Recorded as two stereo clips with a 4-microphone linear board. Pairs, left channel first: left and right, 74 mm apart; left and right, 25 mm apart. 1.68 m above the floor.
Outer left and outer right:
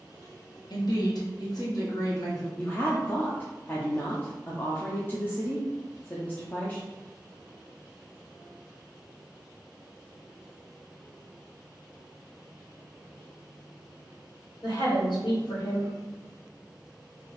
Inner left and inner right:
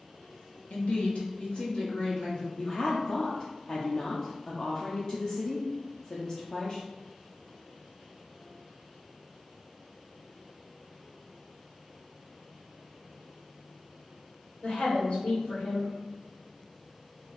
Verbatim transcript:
Indeed, it seemed a great length of... "You had thought, had you not, of offering it to the city?" said Mister Fyshe. The heavens weep for him.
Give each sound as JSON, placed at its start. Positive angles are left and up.
{"t": 0.7, "sound": "a woman speaking", "side_deg": 60, "distance_m": 1.2}
{"t": 2.6, "sound": "a woman speaking", "side_deg": 25, "distance_m": 0.7}
{"t": 14.6, "sound": "a woman speaking", "side_deg": 75, "distance_m": 1.7}